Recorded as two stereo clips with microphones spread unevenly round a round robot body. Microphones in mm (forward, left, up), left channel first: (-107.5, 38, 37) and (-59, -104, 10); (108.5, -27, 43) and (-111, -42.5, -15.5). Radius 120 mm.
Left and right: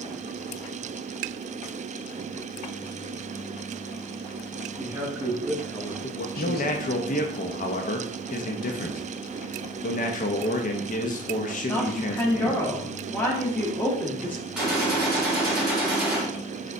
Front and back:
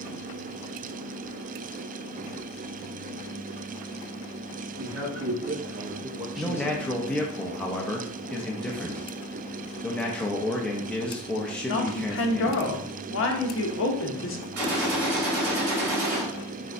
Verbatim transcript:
No natural vehicle, however, is indifferent. No natural organ is or should Not be transported. Pandora. Why have you opened this?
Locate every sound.
4.8 s a man speaking: 145° right, 1.4 m; by 6.8 s 80° left, 0.9 m
6.4 s a man speaking: 105° left, 0.6 m
11.7 s a woman speaking: 20° left, 0.9 m
14.6 s a gunshot: 155° right, 1.9 m